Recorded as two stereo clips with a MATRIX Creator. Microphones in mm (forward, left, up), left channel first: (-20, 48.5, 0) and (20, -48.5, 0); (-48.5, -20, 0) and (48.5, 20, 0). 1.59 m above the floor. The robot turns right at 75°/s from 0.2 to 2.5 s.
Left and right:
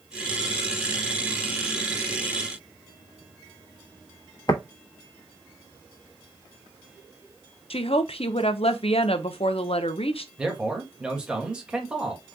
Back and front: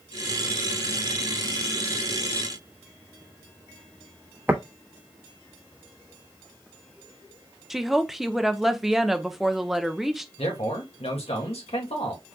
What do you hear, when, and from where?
4.5 s tapping: 90° left, 1.2 m
7.7 s a woman speaking: 110° left, 0.7 m
10.4 s a man speaking: 150° right, 2 m